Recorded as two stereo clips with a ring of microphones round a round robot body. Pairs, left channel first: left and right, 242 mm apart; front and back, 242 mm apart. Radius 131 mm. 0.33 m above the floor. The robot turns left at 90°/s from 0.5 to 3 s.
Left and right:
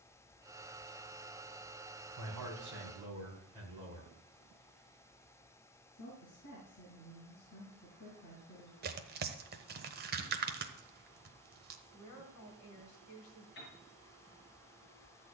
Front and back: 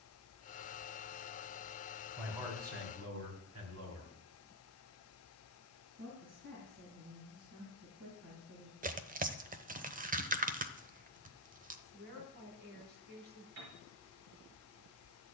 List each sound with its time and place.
2.2 s a man speaking: 85° right, 3 m; by 4.1 s 165° right, 3 m
5.9 s a woman speaking: 140° left, 3.5 m
8.8 s tearing paper: 130° right, 0.9 m
11.9 s a woman speaking: 125° left, 3.5 m
13.6 s a piano: 145° left, 4 m